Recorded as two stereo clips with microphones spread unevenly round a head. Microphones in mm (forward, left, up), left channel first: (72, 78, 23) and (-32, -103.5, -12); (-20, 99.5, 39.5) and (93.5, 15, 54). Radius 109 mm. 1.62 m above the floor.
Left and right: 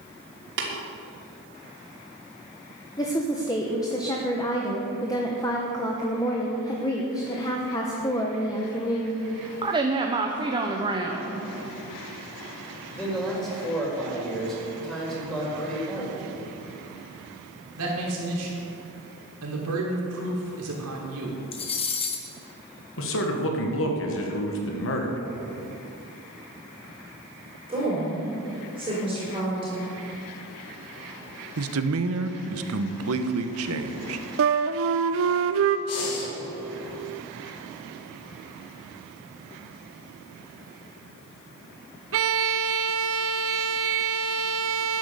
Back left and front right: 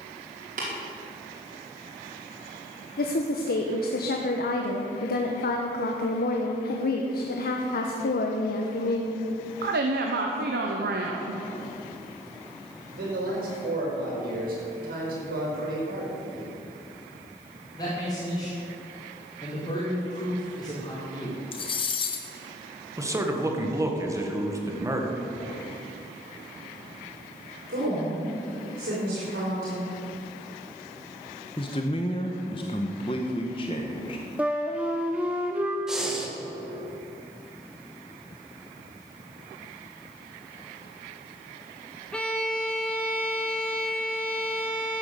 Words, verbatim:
This was the state which the shepherd idol, begun at five o'clock in the morning, had reached at half past four in the afternoon. I didn't have my feet on the ground. In the last four or five years, times have gone very hard. That makes an issue, and the burden of proof is upon you. What sort of looking look is it who's been murdered? Thorne, said Mister Carpenter. His demeanor is completely changed.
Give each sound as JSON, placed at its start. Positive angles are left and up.
{"t": 0.6, "sound": "tapping", "azimuth_deg": -85, "distance_m": 3.0}
{"t": 3.0, "sound": "a woman speaking", "azimuth_deg": 135, "distance_m": 1.1}
{"t": 9.6, "sound": "a woman speaking", "azimuth_deg": -50, "distance_m": 1.1}
{"t": 12.9, "sound": "a man speaking", "azimuth_deg": -25, "distance_m": 5.5}
{"t": 17.8, "sound": "a man speaking", "azimuth_deg": -145, "distance_m": 4.0}
{"t": 21.5, "sound": "cutlery clinking", "azimuth_deg": 100, "distance_m": 1.2}
{"t": 23.0, "sound": "a man speaking", "azimuth_deg": 35, "distance_m": 1.9}
{"t": 27.7, "sound": "a woman speaking", "azimuth_deg": -50, "distance_m": 4.0}
{"t": 31.6, "sound": "a man speaking", "azimuth_deg": -150, "distance_m": 1.0}
{"t": 34.4, "sound": "a flute", "azimuth_deg": -115, "distance_m": 0.6}
{"t": 35.9, "sound": "breathing", "azimuth_deg": 50, "distance_m": 2.0}
{"t": 42.1, "sound": "a violin", "azimuth_deg": -125, "distance_m": 0.9}